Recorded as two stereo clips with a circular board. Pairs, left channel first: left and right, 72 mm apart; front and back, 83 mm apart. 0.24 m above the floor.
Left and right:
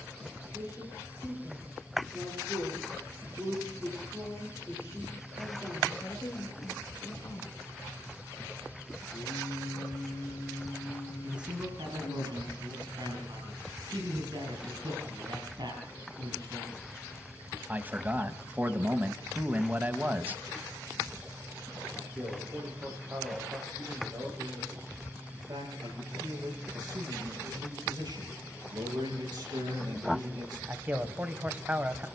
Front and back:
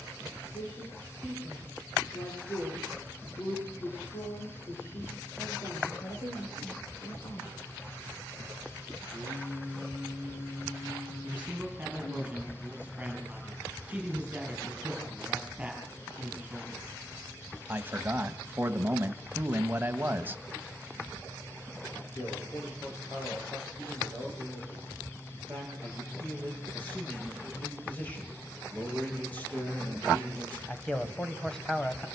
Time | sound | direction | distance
0.5 | a woman speaking | 25° right | 9.5 m
6.0 | a woman speaking | 35° left | 3.5 m
9.1 | singing | 60° left | 2.5 m
11.2 | a man speaking | 105° right | 6 m
17.7 | a man speaking | 135° right | 1.1 m
21.9 | a man speaking | 45° right | 7 m
25.3 | a man speaking | 70° right | 7 m
30.7 | a man speaking | 70° right | 1.2 m